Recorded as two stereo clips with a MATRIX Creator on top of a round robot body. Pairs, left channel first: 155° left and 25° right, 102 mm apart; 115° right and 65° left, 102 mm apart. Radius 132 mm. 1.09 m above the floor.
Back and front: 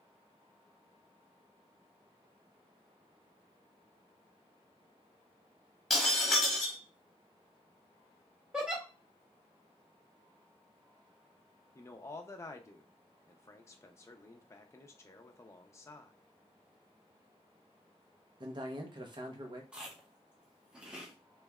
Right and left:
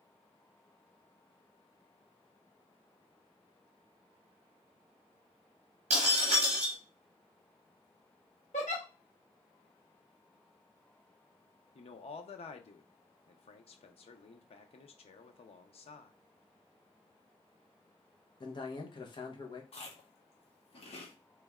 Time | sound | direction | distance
5.9 | breaking glass | 70° left | 0.9 m
8.5 | a giggle | 105° right | 0.6 m
11.8 | a man speaking | 140° right | 0.6 m
18.4 | a man speaking | 70° right | 1.0 m
19.7 | chewing | 105° right | 1.3 m